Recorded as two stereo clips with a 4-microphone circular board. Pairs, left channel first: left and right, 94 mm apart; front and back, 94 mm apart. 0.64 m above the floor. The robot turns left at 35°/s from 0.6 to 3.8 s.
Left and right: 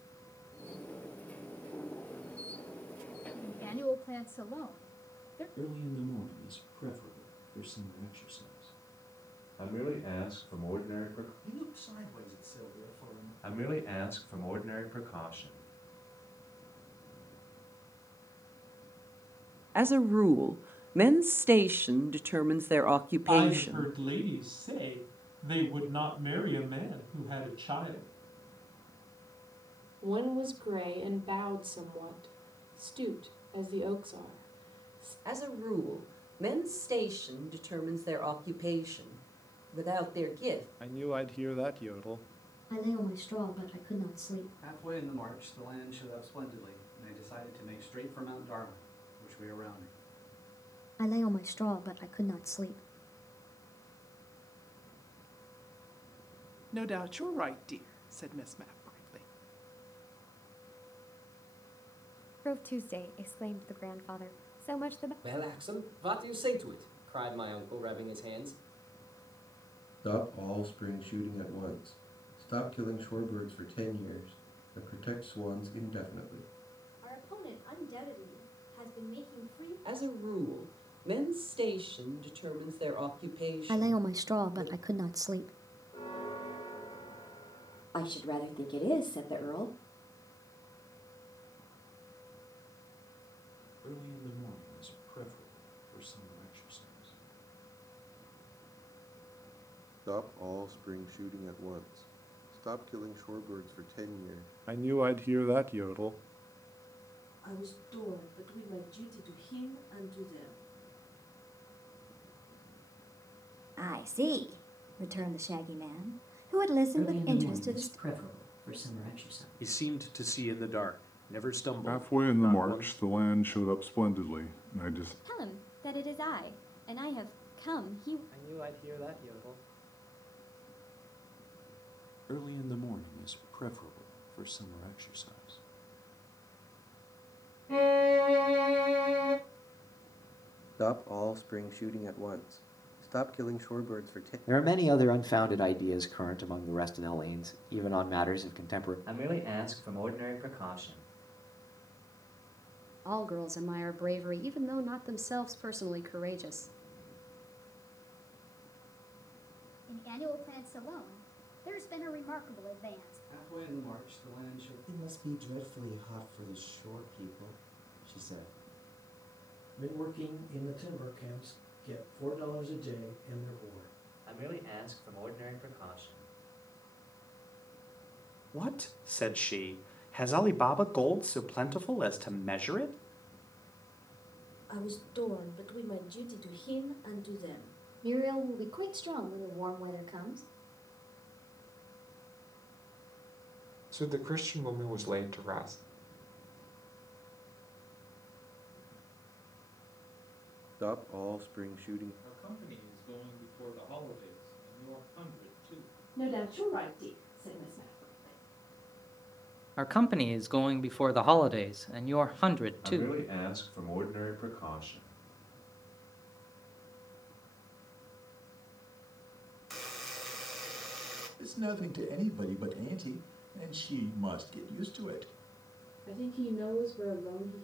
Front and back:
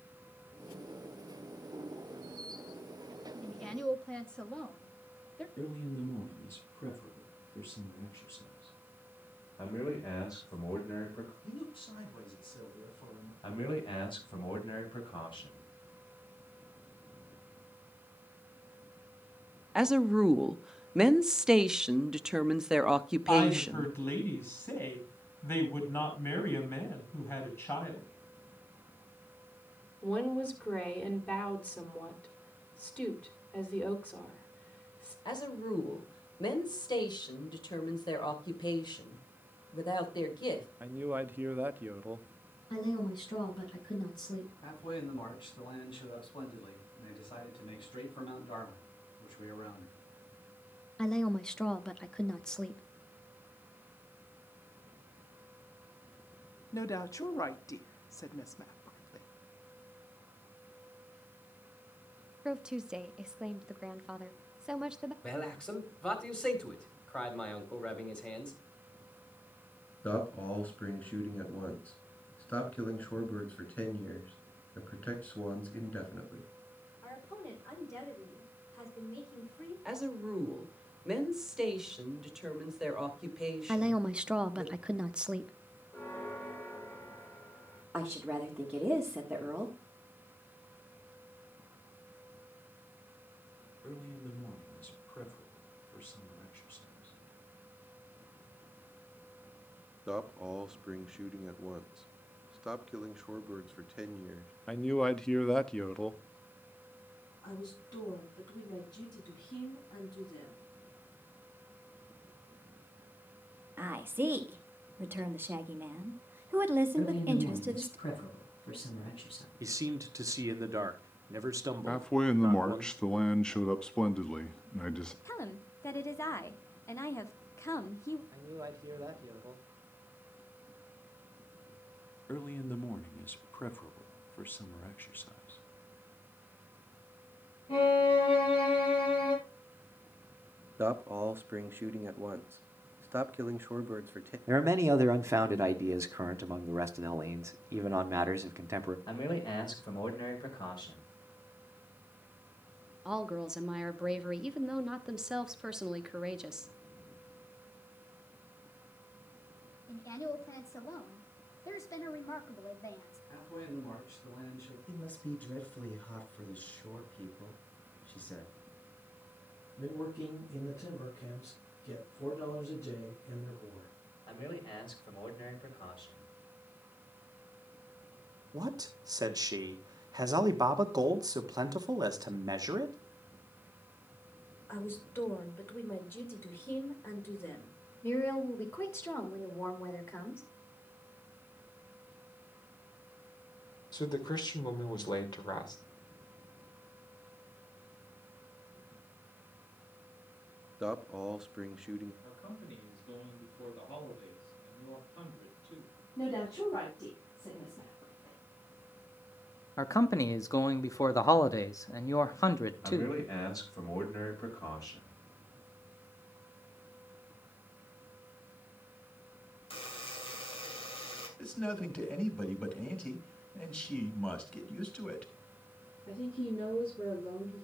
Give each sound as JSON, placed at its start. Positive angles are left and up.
{"t": 3.4, "sound": "a woman speaking", "azimuth_deg": 80, "distance_m": 1.1}
{"t": 5.6, "sound": "a man speaking", "azimuth_deg": 60, "distance_m": 7.0}
{"t": 9.6, "sound": "a man speaking", "azimuth_deg": 50, "distance_m": 3.0}
{"t": 11.4, "sound": "a man speaking", "azimuth_deg": 25, "distance_m": 5.5}
{"t": 13.4, "sound": "a man speaking", "azimuth_deg": 25, "distance_m": 4.0}
{"t": 19.8, "sound": "a woman speaking", "azimuth_deg": -105, "distance_m": 0.5}
{"t": 23.3, "sound": "a woman speaking", "azimuth_deg": -60, "distance_m": 4.0}
{"t": 30.0, "sound": "a woman speaking", "azimuth_deg": -75, "distance_m": 2.0}
{"t": 35.2, "sound": "a woman speaking", "azimuth_deg": -35, "distance_m": 2.0}
{"t": 40.8, "sound": "a man speaking", "azimuth_deg": 170, "distance_m": 0.6}
{"t": 42.7, "sound": "a woman speaking", "azimuth_deg": 35, "distance_m": 5.0}
{"t": 44.6, "sound": "a man speaking", "azimuth_deg": 25, "distance_m": 4.5}
{"t": 51.0, "sound": "a woman speaking", "azimuth_deg": 75, "distance_m": 0.8}
{"t": 56.7, "sound": "a woman speaking", "azimuth_deg": -5, "distance_m": 0.9}
{"t": 62.5, "sound": "a woman speaking", "azimuth_deg": 110, "distance_m": 0.6}
{"t": 65.2, "sound": "a man speaking", "azimuth_deg": -80, "distance_m": 2.5}
{"t": 70.0, "sound": "a man speaking", "azimuth_deg": 70, "distance_m": 4.0}
{"t": 77.0, "sound": "a woman speaking", "azimuth_deg": 55, "distance_m": 2.5}
{"t": 79.8, "sound": "a woman speaking", "azimuth_deg": -95, "distance_m": 1.6}
{"t": 83.7, "sound": "a woman speaking", "azimuth_deg": -105, "distance_m": 0.7}
{"t": 85.9, "sound": "a bell", "azimuth_deg": 70, "distance_m": 2.0}
{"t": 87.9, "sound": "a woman speaking", "azimuth_deg": 95, "distance_m": 1.6}
{"t": 93.8, "sound": "a man speaking", "azimuth_deg": 65, "distance_m": 3.0}
{"t": 100.1, "sound": "a man speaking", "azimuth_deg": -100, "distance_m": 0.8}
{"t": 104.7, "sound": "a man speaking", "azimuth_deg": -75, "distance_m": 0.5}
{"t": 107.4, "sound": "a woman speaking", "azimuth_deg": 40, "distance_m": 6.5}
{"t": 113.8, "sound": "a woman speaking", "azimuth_deg": -125, "distance_m": 1.3}
{"t": 117.0, "sound": "a man speaking", "azimuth_deg": -5, "distance_m": 4.0}
{"t": 119.6, "sound": "a man speaking", "azimuth_deg": 135, "distance_m": 1.1}
{"t": 121.9, "sound": "a man speaking", "azimuth_deg": 65, "distance_m": 0.6}
{"t": 125.2, "sound": "a woman speaking", "azimuth_deg": 55, "distance_m": 1.0}
{"t": 128.3, "sound": "a man speaking", "azimuth_deg": -145, "distance_m": 1.6}
{"t": 132.3, "sound": "a man speaking", "azimuth_deg": 65, "distance_m": 1.0}
{"t": 137.7, "sound": "a violin", "azimuth_deg": 20, "distance_m": 6.5}
{"t": 140.8, "sound": "a man speaking", "azimuth_deg": 125, "distance_m": 0.8}
{"t": 144.5, "sound": "a man speaking", "azimuth_deg": 125, "distance_m": 0.9}
{"t": 149.1, "sound": "a man speaking", "azimuth_deg": -35, "distance_m": 3.5}
{"t": 153.1, "sound": "a woman speaking", "azimuth_deg": -100, "distance_m": 1.0}
{"t": 159.9, "sound": "a woman speaking", "azimuth_deg": 40, "distance_m": 1.6}
{"t": 163.3, "sound": "a man speaking", "azimuth_deg": 55, "distance_m": 7.5}
{"t": 164.9, "sound": "a man speaking", "azimuth_deg": -70, "distance_m": 3.5}
{"t": 169.8, "sound": "a man speaking", "azimuth_deg": 55, "distance_m": 8.0}
{"t": 174.3, "sound": "a man speaking", "azimuth_deg": -25, "distance_m": 4.0}
{"t": 178.5, "sound": "a man speaking", "azimuth_deg": 160, "distance_m": 1.3}
{"t": 184.7, "sound": "a woman speaking", "azimuth_deg": 65, "distance_m": 2.5}
{"t": 188.0, "sound": "a woman speaking", "azimuth_deg": -65, "distance_m": 2.5}
{"t": 193.9, "sound": "a man speaking", "azimuth_deg": -40, "distance_m": 1.9}
{"t": 200.8, "sound": "a man speaking", "azimuth_deg": -105, "distance_m": 0.9}
{"t": 202.2, "sound": "a man speaking", "azimuth_deg": 40, "distance_m": 8.5}
{"t": 206.2, "sound": "a woman speaking", "azimuth_deg": 45, "distance_m": 5.0}
{"t": 209.8, "sound": "a man speaking", "azimuth_deg": 0, "distance_m": 0.6}
{"t": 212.8, "sound": "a man speaking", "azimuth_deg": 50, "distance_m": 3.5}
{"t": 219.7, "sound": "a buzzer", "azimuth_deg": 0, "distance_m": 2.5}
{"t": 221.4, "sound": "a man speaking", "azimuth_deg": -75, "distance_m": 2.5}
{"t": 226.1, "sound": "a woman speaking", "azimuth_deg": 25, "distance_m": 8.0}